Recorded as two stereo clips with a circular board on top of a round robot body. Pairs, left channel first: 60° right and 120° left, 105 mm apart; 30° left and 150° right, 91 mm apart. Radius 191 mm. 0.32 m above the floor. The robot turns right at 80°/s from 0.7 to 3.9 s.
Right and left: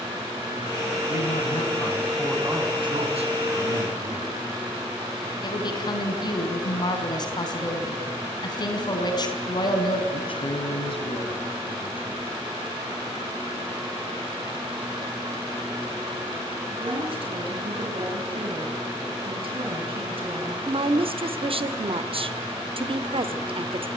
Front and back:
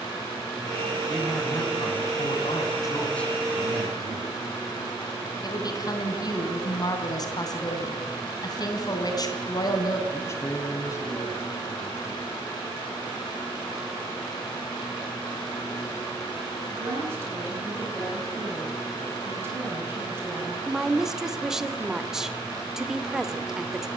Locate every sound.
1.1 s a man speaking: 60° right, 4 m; by 4.3 s 165° left, 4 m
5.4 s a woman speaking: 15° right, 3.5 m
10.1 s a man speaking: 30° right, 3.5 m
16.7 s a woman speaking: 145° left, 7 m
20.7 s a woman speaking: 125° left, 1.5 m